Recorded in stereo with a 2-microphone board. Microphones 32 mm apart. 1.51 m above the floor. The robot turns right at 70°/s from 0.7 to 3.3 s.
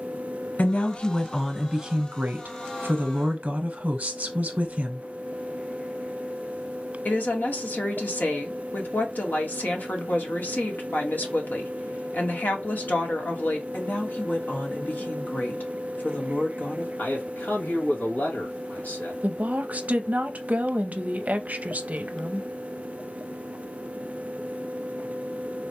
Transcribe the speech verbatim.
And now he went on and became great, for the Lord God of hosts was with him. It is unnecessary to say with what delight Sanford was received by Miss Woodley, and the hapless daughter of Lady. And now he went on and became great, for the Lord God of... I have come here with a letter, I said. The box did not go into the extra stateroom.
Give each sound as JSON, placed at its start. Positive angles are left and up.
{"t": 0.6, "sound": "a woman speaking", "azimuth_deg": 130, "distance_m": 0.9}
{"t": 7.0, "sound": "a woman speaking", "side_deg": 75, "distance_m": 1.2}
{"t": 13.7, "sound": "a woman speaking", "side_deg": 75, "distance_m": 1.3}
{"t": 17.0, "sound": "a man speaking", "side_deg": 65, "distance_m": 1.9}
{"t": 19.2, "sound": "a woman speaking", "side_deg": -50, "distance_m": 0.5}